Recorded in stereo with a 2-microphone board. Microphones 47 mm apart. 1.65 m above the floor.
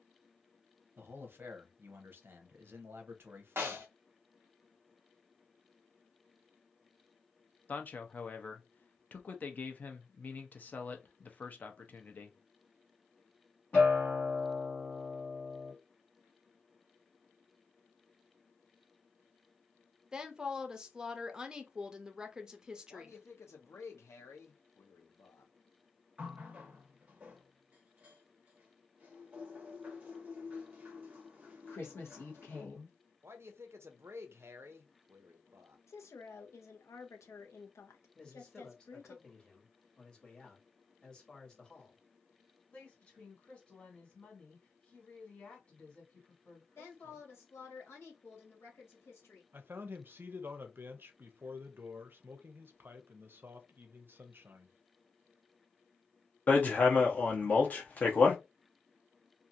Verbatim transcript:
The whole affair, you understand, is in the laboratory floor. Sancho, however, took what they gave him, meaning to sell it the first opportunity. Then followed a slaughter unequaled in the records of history. Why do you think it's a brig, Harry? queried Bob. Christmas Eve came. Why do you think it's a brig, Harry? queried Bob. Cicero is an arbiter in thought. Missus Phillips accompanied him on his way out, as far as the hall. Placed between Crystal and his money, he really acted as if he preferred Crystal. Then followed a slaughter unequaled in the records of history. I found him seated on a bench before the door, smoking his pipe in the soft evening sunshine. Sledgehammer on mulch, take one.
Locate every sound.
1.0 s a man speaking: 45° right (ahead or behind), 0.7 m
3.6 s a snare drum: 50° right (ahead or behind), 0.9 m
7.7 s a man speaking: 35° left (ahead or behind), 0.5 m
13.7 s a guitar: 25° left (ahead or behind), 1.6 m
20.1 s a woman speaking: 15° right (ahead or behind), 0.5 m
22.9 s a man speaking: 70° left (ahead or behind), 0.8 m
26.2 s a running tap: 30° right (ahead or behind), 1.0 m
31.7 s a woman speaking: 60° left (ahead or behind), 1.2 m
33.2 s a man speaking: 60° right (ahead or behind), 0.6 m
35.9 s a woman speaking: 75° left (ahead or behind), 0.6 m
38.1 s a man speaking: 15° left (ahead or behind), 1.3 m
42.7 s a woman speaking: 25° left (ahead or behind), 1.6 m
46.8 s a woman speaking: 60° left (ahead or behind), 1.4 m
49.5 s a man speaking: 45° right (ahead or behind), 0.5 m
56.5 s hammering: 35° left (ahead or behind), 0.7 m